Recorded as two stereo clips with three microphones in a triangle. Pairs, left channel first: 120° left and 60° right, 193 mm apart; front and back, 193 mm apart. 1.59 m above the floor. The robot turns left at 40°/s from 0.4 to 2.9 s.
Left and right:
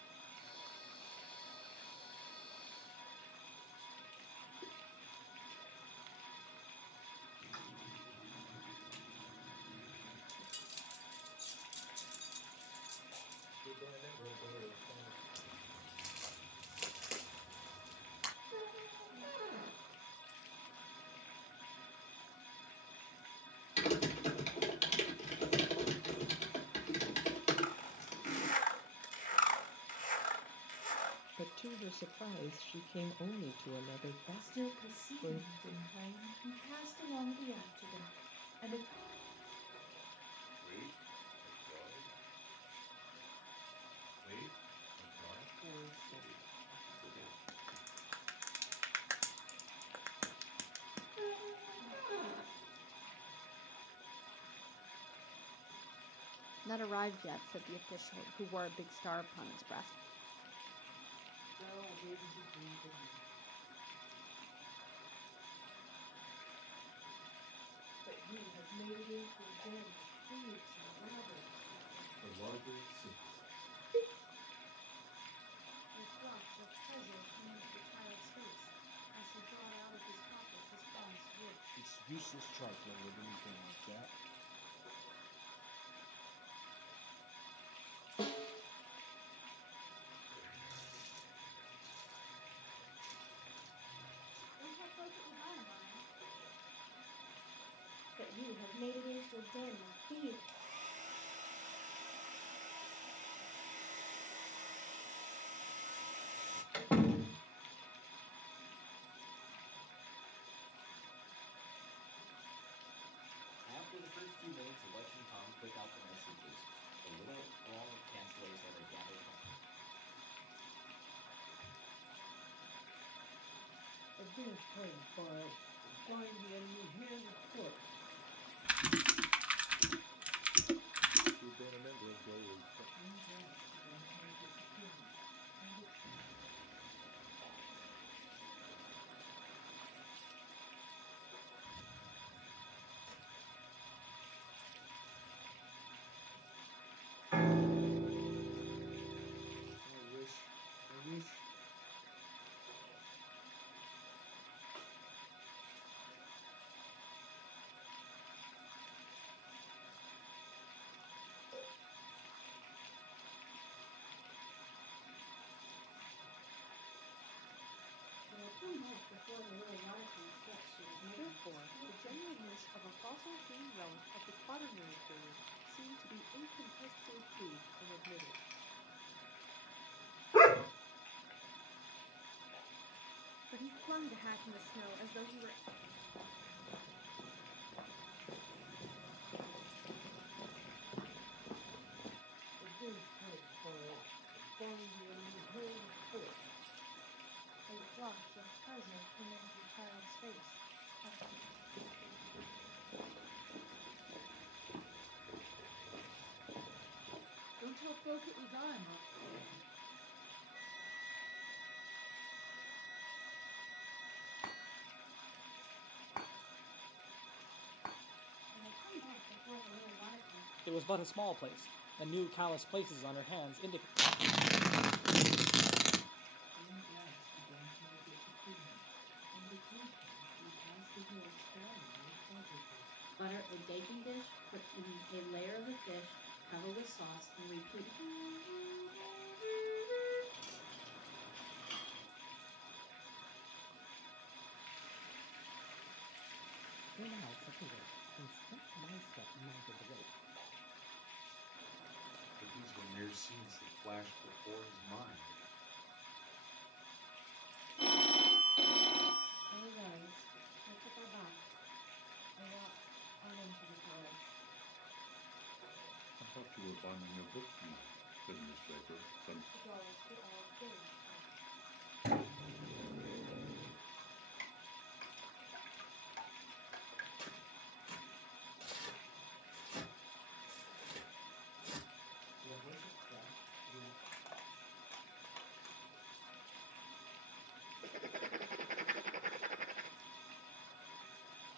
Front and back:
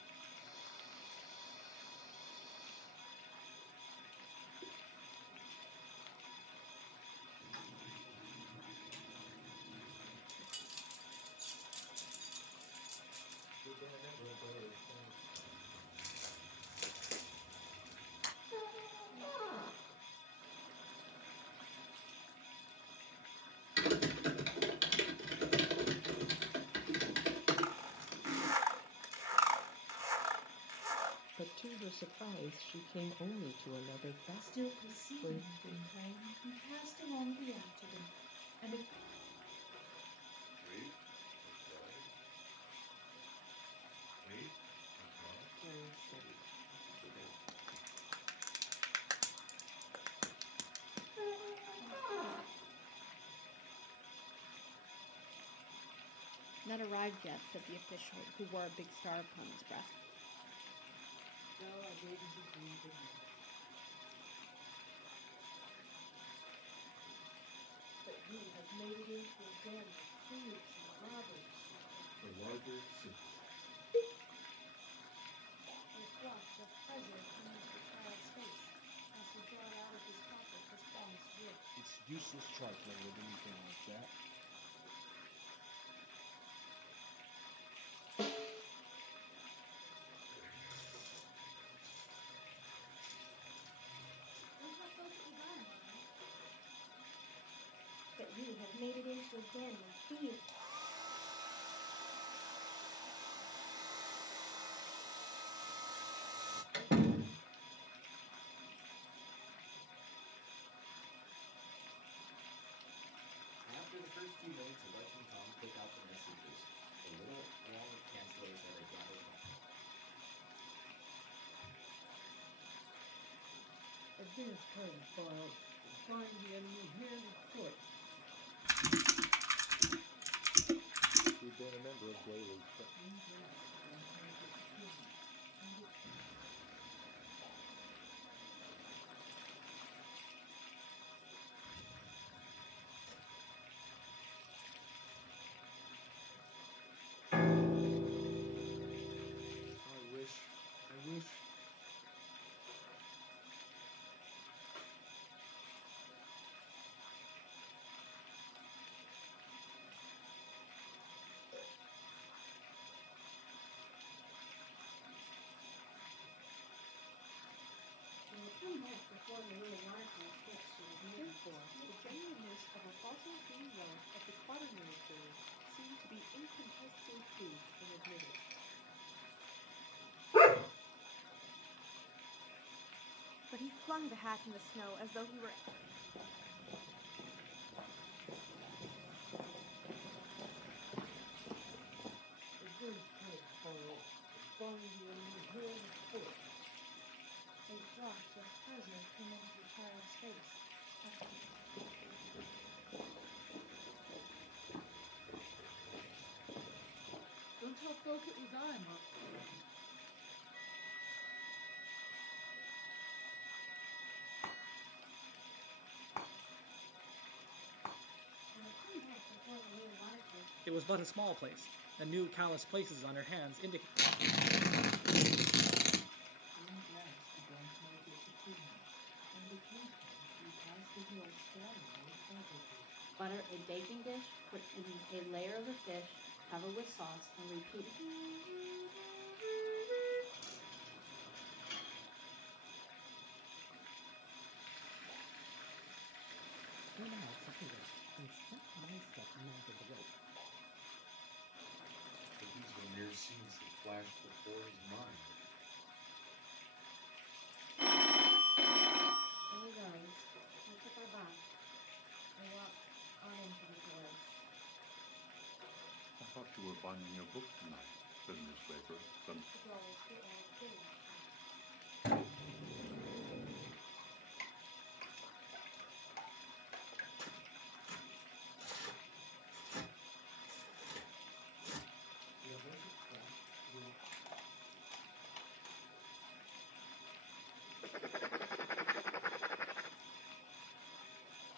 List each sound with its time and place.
4.6 s footsteps: 140° right, 5 m
7.4 s a pop: 50° left, 7 m
10.3 s keys jangling: 95° left, 1.8 m
13.6 s a man speaking: 20° left, 2.5 m
15.3 s a crack: 30° left, 6.5 m
18.5 s a squeak: 70° right, 0.7 m
23.8 s typing on a keyboard: 175° left, 1.9 m
27.5 s a zipper: 115° left, 1.5 m
31.4 s a woman speaking: 60° left, 1.0 m
34.4 s a woman speaking: 40° left, 3 m
38.9 s a piano: 35° left, 7 m
40.6 s a man speaking: 25° left, 8 m
44.2 s a man speaking: 25° left, 6 m
45.6 s a woman speaking: 5° right, 3 m
47.5 s a crack: 125° right, 1.1 m
51.2 s a squeak: 100° right, 1.8 m
56.6 s a woman speaking: 45° left, 0.6 m
61.6 s a woman speaking: 45° left, 5 m
68.1 s a woman speaking: 65° left, 3 m
72.2 s a man speaking: 30° left, 5.5 m
73.9 s a cowbell: 30° right, 1.5 m
75.9 s a woman speaking: 40° right, 2 m
81.8 s a man speaking: 155° left, 0.7 m
88.2 s a snare drum: 55° left, 2 m
90.3 s a running tap: 45° left, 8 m
94.6 s a woman speaking: 140° right, 2 m
98.2 s a woman speaking: 60° left, 2.5 m
100.5 s a hair dryer: 110° right, 0.8 m
106.7 s a door slam: 160° right, 2 m
113.7 s a man speaking: 145° right, 4.5 m
119.4 s a thud: 30° left, 6 m
124.2 s a man speaking: 160° left, 1.5 m
128.7 s typing on a keyboard: 130° right, 0.6 m
131.4 s a man speaking: 70° right, 0.7 m
132.9 s a woman speaking: 40° left, 7.5 m
136.0 s an explosion: 110° right, 3.5 m
141.7 s keys jangling: 15° right, 1.6 m
147.3 s a piano: 135° right, 4 m
149.8 s a man speaking: 85° right, 1.1 m
154.8 s a snare drum: 35° left, 6 m
161.5 s a cowbell: 30° left, 6.5 m
168.3 s a woman speaking: 50° left, 7 m
171.2 s a woman speaking: 45° left, 1.5 m
178.0 s tapping: 25° left, 2.5 m
180.3 s a dog barking: 55° left, 1.7 m
183.5 s a woman speaking: 95° right, 0.9 m
185.7 s footsteps: 145° right, 2.5 m; by 192.2 s 70° left, 2 m
192.6 s a man speaking: 120° right, 4.5 m
197.7 s a woman speaking: 140° right, 1.9 m
201.2 s footsteps: 50° right, 2.5 m; by 207.2 s straight ahead, 4.5 m
207.6 s a woman speaking: 30° right, 1.3 m
209.1 s a drawer: 35° left, 7 m
210.5 s a flute: 145° left, 0.7 m
214.4 s a chime: 50° left, 3.5 m
218.5 s a woman speaking: 35° left, 7.5 m
220.7 s a man speaking: straight behind, 0.6 m
224.0 s tearing paper: 30° left, 0.9 m
226.6 s a woman speaking: 110° right, 3.5 m
233.2 s a woman speaking: 95° left, 1.6 m
238.0 s a flute: 150° left, 0.9 m
240.3 s a dropped coin: 35° left, 5.5 m
244.5 s frying: 10° right, 2.5 m
247.0 s a man speaking: 175° left, 0.8 m
252.4 s a man speaking: 145° right, 3.5 m
257.8 s a phone ringing: 110° left, 0.7 m
259.5 s a woman speaking: 125° right, 4.5 m
266.2 s a man speaking: 80° left, 1.3 m
269.5 s a woman speaking: 25° left, 6.5 m
272.0 s a sliding door: 25° right, 3 m
274.0 s dripping: 40° right, 2.5 m
277.2 s tearing paper: 120° right, 5 m
282.4 s a man speaking: 30° left, 5 m
284.0 s crushing: 45° left, 2.5 m
287.8 s writing: 70° right, 0.6 m